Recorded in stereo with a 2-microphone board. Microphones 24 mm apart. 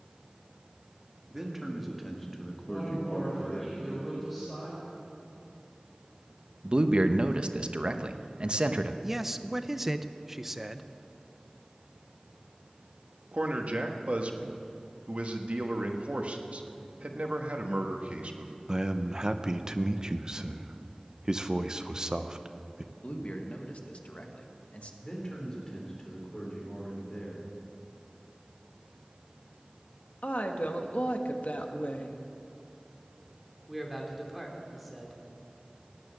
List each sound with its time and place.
1.3 s a man speaking: 15° right (ahead or behind), 2.5 m; by 3.6 s 50° left (ahead or behind), 1.7 m
2.6 s a woman speaking: 5° left (ahead or behind), 5 m
6.6 s a man speaking: 45° right (ahead or behind), 0.8 m
9.0 s a man speaking: 10° right (ahead or behind), 0.6 m
13.3 s a man speaking: 60° right (ahead or behind), 1.4 m
18.7 s a man speaking: 30° right (ahead or behind), 0.8 m
23.0 s a man speaking: 65° left (ahead or behind), 1.7 m
25.0 s a man speaking: 35° left (ahead or behind), 3.5 m
30.2 s a woman speaking: 85° left, 1.4 m
33.7 s a man speaking: centre (ahead or behind), 2.5 m